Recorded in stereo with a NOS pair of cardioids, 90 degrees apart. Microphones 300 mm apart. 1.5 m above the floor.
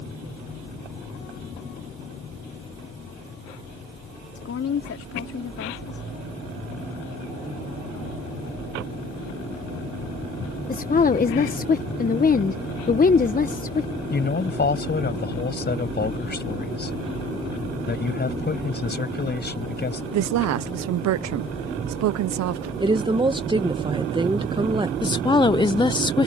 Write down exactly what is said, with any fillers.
Scorning such paltry devices. The swallow is less swift than the wind. The wind is less swift. You know the falsehood of the whole set of vulgar stories that you have put into circulation against... This last was from Bertram, spoken softly. It is the most dignified thing to come last. The swallow is less swift.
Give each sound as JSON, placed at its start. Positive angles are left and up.
{"t": 4.3, "sound": "a woman speaking", "azimuth_deg": 50}
{"t": 10.7, "sound": "a woman speaking", "azimuth_deg": 30}
{"t": 14.1, "sound": "a man speaking", "azimuth_deg": 35}
{"t": 20.1, "sound": "a woman speaking", "azimuth_deg": -60}
{"t": 22.8, "sound": "a woman speaking", "azimuth_deg": -15}
{"t": 25.0, "sound": "a woman speaking", "azimuth_deg": 15}